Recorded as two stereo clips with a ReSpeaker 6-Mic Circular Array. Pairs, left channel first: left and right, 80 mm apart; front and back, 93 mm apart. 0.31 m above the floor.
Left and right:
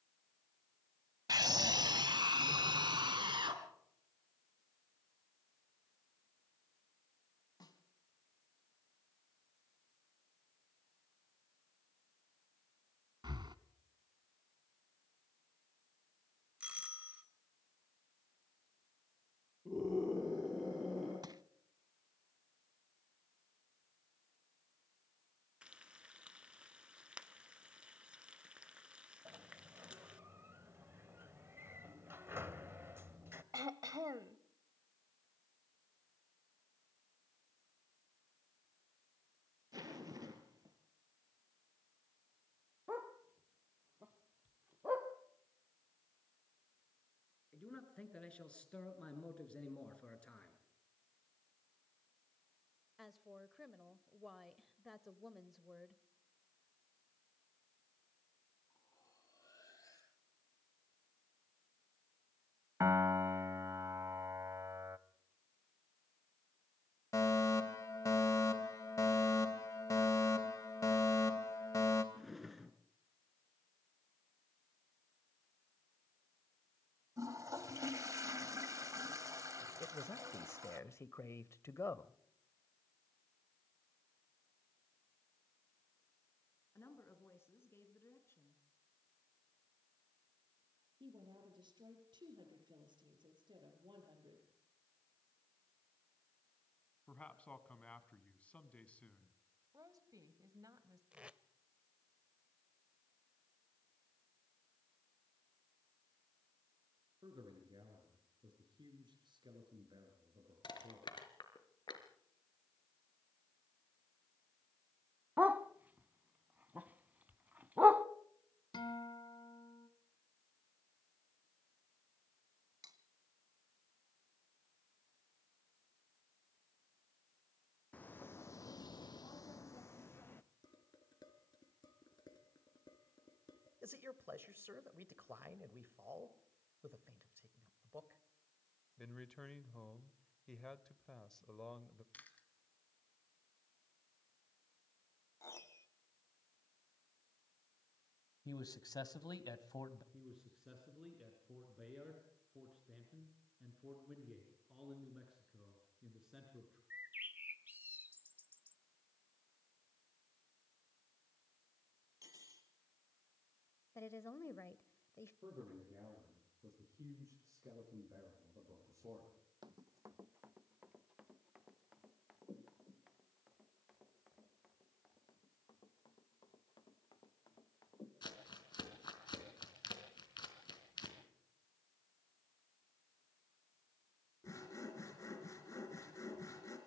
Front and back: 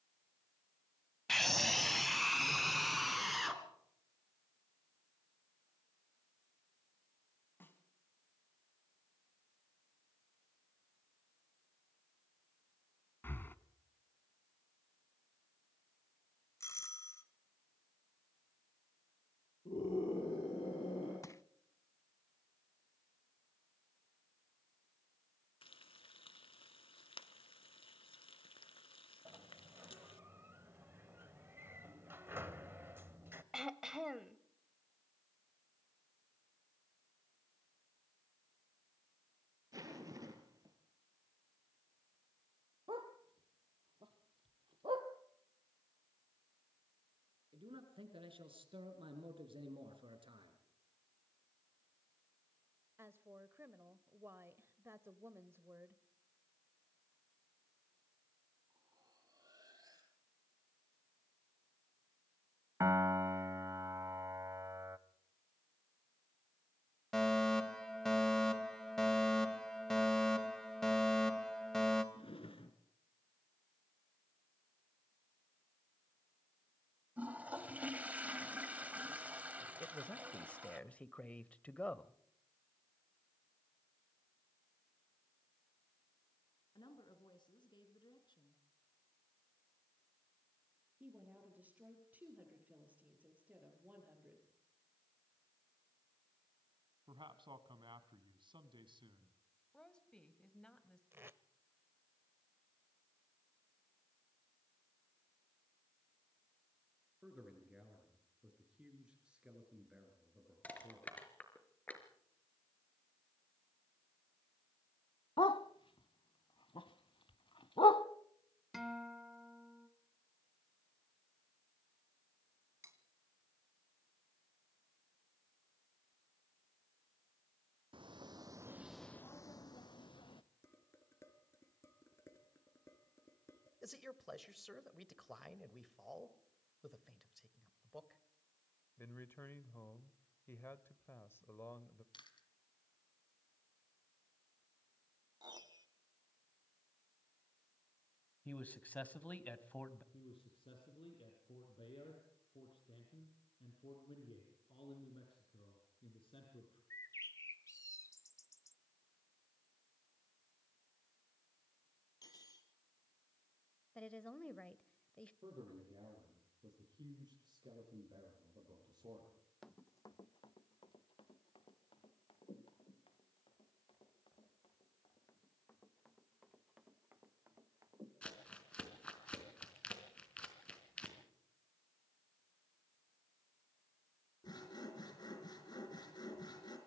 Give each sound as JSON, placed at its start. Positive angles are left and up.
{"t": 1.3, "sound": "a scream", "azimuth_deg": -85, "distance_m": 2.0}
{"t": 7.6, "sound": "a snare drum", "azimuth_deg": 65, "distance_m": 3.0}
{"t": 13.2, "sound": "breathing", "azimuth_deg": -65, "distance_m": 0.9}
{"t": 16.6, "sound": "a doorbell", "azimuth_deg": -25, "distance_m": 2.5}
{"t": 19.6, "sound": "a scream", "azimuth_deg": 0, "distance_m": 9.5}
{"t": 21.2, "sound": "crushing", "azimuth_deg": -55, "distance_m": 0.5}
{"t": 25.6, "sound": "frying", "azimuth_deg": -15, "distance_m": 1.0}
{"t": 29.2, "sound": "a sliding door", "azimuth_deg": -130, "distance_m": 1.3}
{"t": 33.5, "sound": "throat clearing", "azimuth_deg": -100, "distance_m": 0.9}
{"t": 39.7, "sound": "a zipper", "azimuth_deg": -130, "distance_m": 3.5}
{"t": 42.9, "sound": "a dog barking", "azimuth_deg": -160, "distance_m": 2.5}
{"t": 47.5, "sound": "a man speaking", "azimuth_deg": 165, "distance_m": 4.5}
{"t": 53.0, "sound": "a woman speaking", "azimuth_deg": -175, "distance_m": 1.2}
{"t": 58.7, "sound": "cutlery clinking", "azimuth_deg": 135, "distance_m": 5.5}
{"t": 62.8, "sound": "a piano", "azimuth_deg": -130, "distance_m": 0.9}
{"t": 67.1, "sound": "a fire alarm", "azimuth_deg": 85, "distance_m": 3.0}
{"t": 72.1, "sound": "a drawer", "azimuth_deg": -5, "distance_m": 2.5}
{"t": 77.2, "sound": "a toilet flushing", "azimuth_deg": -115, "distance_m": 2.0}
{"t": 79.8, "sound": "a man speaking", "azimuth_deg": 65, "distance_m": 1.0}
{"t": 86.8, "sound": "a woman speaking", "azimuth_deg": 30, "distance_m": 4.0}
{"t": 91.0, "sound": "a woman speaking", "azimuth_deg": -105, "distance_m": 7.5}
{"t": 97.1, "sound": "a man speaking", "azimuth_deg": 160, "distance_m": 2.0}
{"t": 99.7, "sound": "a woman speaking", "azimuth_deg": -80, "distance_m": 2.0}
{"t": 101.1, "sound": "tape being pulled", "azimuth_deg": -150, "distance_m": 0.8}
{"t": 107.2, "sound": "a man speaking", "azimuth_deg": -100, "distance_m": 6.0}
{"t": 110.6, "sound": "crushing", "azimuth_deg": 75, "distance_m": 4.0}
{"t": 115.4, "sound": "a dog barking", "azimuth_deg": -20, "distance_m": 0.9}
{"t": 118.7, "sound": "a guitar", "azimuth_deg": 90, "distance_m": 1.8}
{"t": 122.8, "sound": "cutlery clinking", "azimuth_deg": -125, "distance_m": 1.6}
{"t": 127.9, "sound": "footsteps", "azimuth_deg": 160, "distance_m": 0.9}
{"t": 130.6, "sound": "dishes clattering", "azimuth_deg": 60, "distance_m": 3.5}
{"t": 133.8, "sound": "a man speaking", "azimuth_deg": -95, "distance_m": 1.5}
{"t": 139.0, "sound": "a man speaking", "azimuth_deg": 10, "distance_m": 1.2}
{"t": 142.1, "sound": "chewing", "azimuth_deg": 20, "distance_m": 2.0}
{"t": 145.4, "sound": "a piano", "azimuth_deg": 140, "distance_m": 1.0}
{"t": 148.4, "sound": "a man speaking", "azimuth_deg": 70, "distance_m": 1.8}
{"t": 150.1, "sound": "a man speaking", "azimuth_deg": -10, "distance_m": 5.0}
{"t": 156.9, "sound": "a bird", "azimuth_deg": -35, "distance_m": 0.8}
{"t": 162.2, "sound": "cutlery clinking", "azimuth_deg": -45, "distance_m": 4.0}
{"t": 163.9, "sound": "a woman speaking", "azimuth_deg": 65, "distance_m": 1.0}
{"t": 165.4, "sound": "a man speaking", "azimuth_deg": -140, "distance_m": 8.0}
{"t": 169.6, "sound": "running footsteps", "azimuth_deg": -90, "distance_m": 0.5}
{"t": 175.3, "sound": "running footsteps", "azimuth_deg": 55, "distance_m": 2.5}
{"t": 178.2, "sound": "crumpling", "azimuth_deg": 75, "distance_m": 4.0}
{"t": 184.4, "sound": "sawing", "azimuth_deg": 40, "distance_m": 5.0}